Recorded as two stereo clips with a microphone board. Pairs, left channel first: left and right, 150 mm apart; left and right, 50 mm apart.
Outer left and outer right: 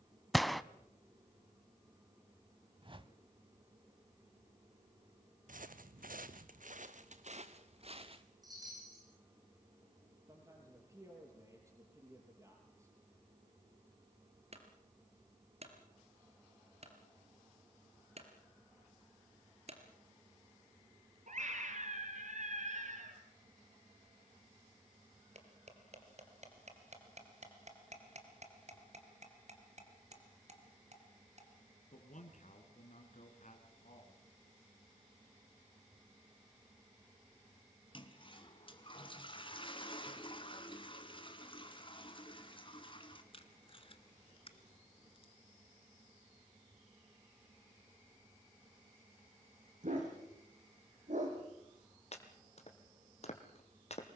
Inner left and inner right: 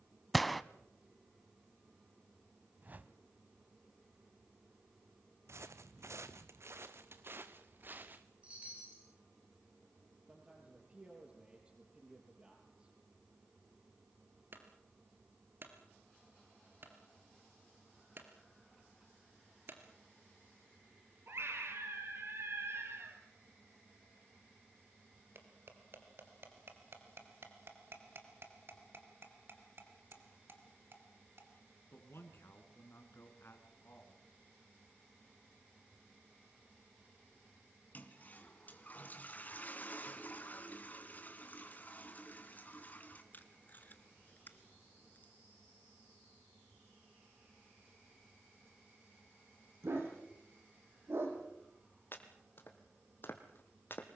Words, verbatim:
Sometimes an appeal is made to the pity of the gods. But one cow will not go at all.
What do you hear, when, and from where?
0.3 s a gunshot: centre (ahead or behind), 0.6 m
2.8 s a whoosh: 40° right (ahead or behind), 1.1 m
5.5 s footsteps: 70° right (ahead or behind), 0.9 m; by 8.2 s 40° right (ahead or behind), 1.6 m
8.4 s a chime: 30° right (ahead or behind), 6.5 m
10.3 s a man speaking: 20° right (ahead or behind), 5 m
14.5 s a clunk: 50° right (ahead or behind), 3 m
21.3 s a scream: 60° right (ahead or behind), 4.5 m
25.4 s cutlery clinking: 55° right (ahead or behind), 2.5 m
31.9 s a man speaking: 65° left (ahead or behind), 3 m
37.9 s a toilet flushing: 40° left (ahead or behind), 1.7 m
43.3 s tape being pulled: 40° left (ahead or behind), 1.5 m
49.8 s a dog barking: 60° right (ahead or behind), 4.5 m
52.1 s chopping: 50° left (ahead or behind), 2 m